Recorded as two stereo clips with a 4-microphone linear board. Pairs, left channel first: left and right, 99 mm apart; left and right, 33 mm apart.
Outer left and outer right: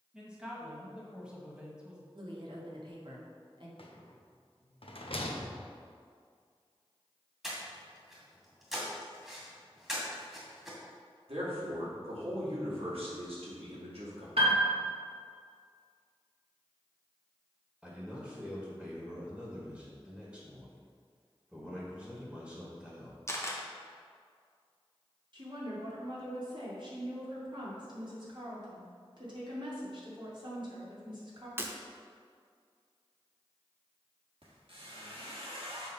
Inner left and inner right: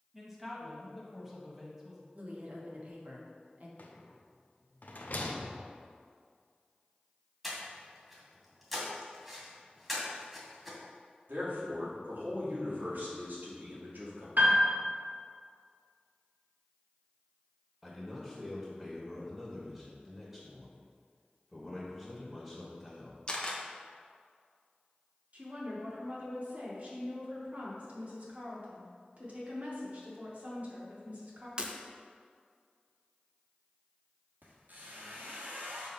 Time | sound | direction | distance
0.1 | a man speaking | 10° right (ahead or behind) | 1.7 m
2.1 | a woman speaking | 50° right (ahead or behind) | 1.5 m
3.8 | a rattle | 65° left (ahead or behind) | 0.8 m
7.4 | breathing | 5° right (ahead or behind) | 2 m
11.3 | a man speaking | 75° right (ahead or behind) | 2.5 m
14.4 | a piano | 70° right (ahead or behind) | 1.6 m
17.8 | a man speaking | 5° right (ahead or behind) | 1.6 m
23.3 | a camera shutter | 30° left (ahead or behind) | 1.0 m
25.3 | a woman speaking | 50° right (ahead or behind) | 2.5 m
31.6 | breaking glass | 20° right (ahead or behind) | 0.8 m
34.4 | a squeak | 65° right (ahead or behind) | 1.4 m